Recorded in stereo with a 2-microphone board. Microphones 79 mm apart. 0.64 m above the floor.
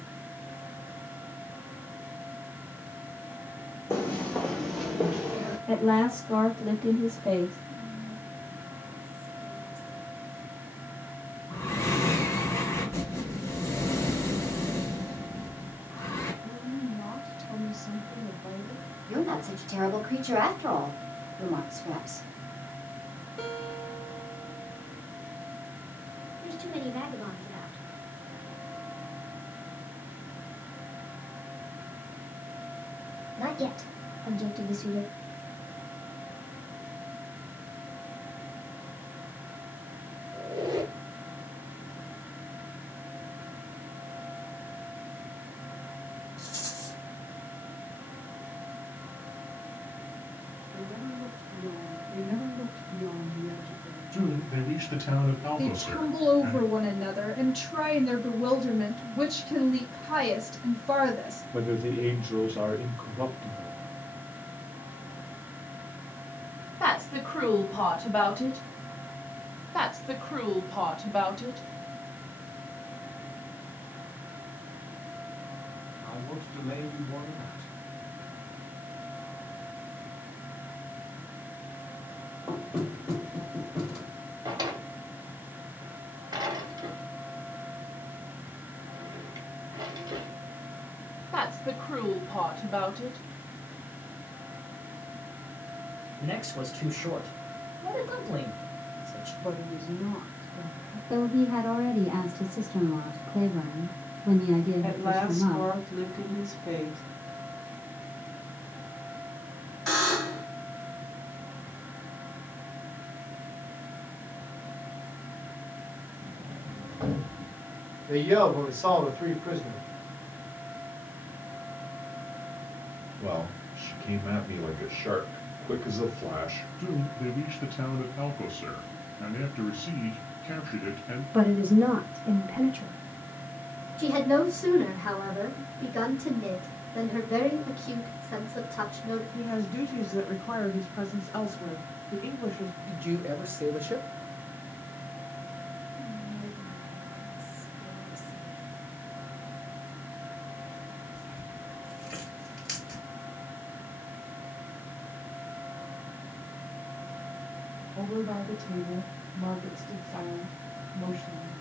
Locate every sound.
3.9 s footsteps: 35° left (ahead or behind), 1.1 m; by 5.6 s 25° right (ahead or behind), 1.2 m
5.7 s a woman speaking: 5° left (ahead or behind), 1.0 m
7.7 s whispering: 20° right (ahead or behind), 0.8 m
11.5 s breathing: 40° left (ahead or behind), 0.7 m
16.4 s a woman speaking: 50° left (ahead or behind), 1.1 m
19.1 s a woman speaking: 40° right (ahead or behind), 1.3 m
23.4 s a guitar: 5° right (ahead or behind), 1.7 m
26.4 s a woman speaking: 15° right (ahead or behind), 1.7 m
33.4 s a woman speaking: 50° right (ahead or behind), 1.0 m
40.3 s a squeak: 60° right (ahead or behind), 1.0 m
46.4 s a rattle: 45° left (ahead or behind), 1.3 m
50.7 s a woman speaking: 45° right (ahead or behind), 1.1 m
52.1 s a woman speaking: 10° right (ahead or behind), 0.9 m
54.1 s a man speaking: 35° left (ahead or behind), 1.7 m
55.6 s a woman speaking: centre (ahead or behind), 0.9 m
61.5 s a man speaking: 20° right (ahead or behind), 0.6 m
66.8 s a woman speaking: 25° left (ahead or behind), 1.2 m
69.7 s a woman speaking: centre (ahead or behind), 0.7 m
76.0 s a man speaking: 25° left (ahead or behind), 1.2 m
82.5 s knocking: centre (ahead or behind), 1.6 m
84.5 s a drawer: 65° right (ahead or behind), 1.0 m
91.3 s a woman speaking: 15° left (ahead or behind), 0.6 m
96.2 s a man speaking: 30° right (ahead or behind), 1.0 m
99.4 s a woman speaking: 20° left (ahead or behind), 0.6 m
101.1 s a woman speaking: 25° right (ahead or behind), 1.3 m
104.8 s a woman speaking: 35° left (ahead or behind), 1.8 m
109.9 s a buzzer: 5° left (ahead or behind), 1.5 m
116.2 s a sliding door: 45° right (ahead or behind), 0.8 m
118.1 s a man speaking: 25° right (ahead or behind), 1.2 m
123.2 s a man speaking: 35° right (ahead or behind), 1.0 m
126.8 s a man speaking: 25° left (ahead or behind), 0.6 m
131.3 s a woman speaking: 20° right (ahead or behind), 0.6 m
134.0 s a woman speaking: 20° left (ahead or behind), 1.4 m
139.3 s a woman speaking: 30° left (ahead or behind), 0.7 m
142.8 s a man speaking: 30° right (ahead or behind), 0.5 m
146.0 s whispering: 25° left (ahead or behind), 1.2 m
151.1 s tearing paper: 5° left (ahead or behind), 1.7 m
157.9 s a woman speaking: 5° right (ahead or behind), 1.2 m